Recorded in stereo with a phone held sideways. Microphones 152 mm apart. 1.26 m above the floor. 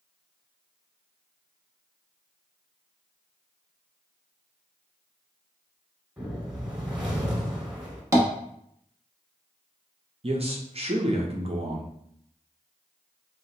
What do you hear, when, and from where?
6.2 s a whoosh: 10° right (ahead or behind), 1.0 m
8.1 s tapping: 20° right (ahead or behind), 0.8 m
10.2 s a man speaking: 45° right (ahead or behind), 0.5 m